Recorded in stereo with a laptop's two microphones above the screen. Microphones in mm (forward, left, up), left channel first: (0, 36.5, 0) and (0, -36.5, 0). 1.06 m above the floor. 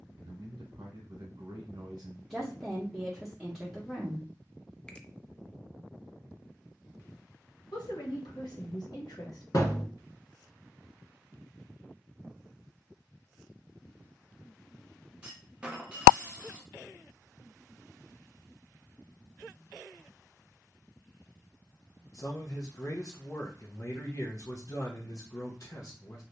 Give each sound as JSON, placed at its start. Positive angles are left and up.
{"t": 0.2, "sound": "a man speaking", "side_deg": -60, "distance_m": 0.9}
{"t": 2.3, "sound": "a woman speaking", "side_deg": -5, "distance_m": 0.9}
{"t": 4.9, "sound": "a finger snap", "side_deg": 15, "distance_m": 0.5}
{"t": 7.7, "sound": "a woman speaking", "side_deg": 70, "distance_m": 1.5}
{"t": 9.5, "sound": "a thud", "side_deg": 55, "distance_m": 1.5}
{"t": 15.2, "sound": "a clunk", "side_deg": -15, "distance_m": 0.9}
{"t": 22.1, "sound": "a man speaking", "side_deg": 50, "distance_m": 0.8}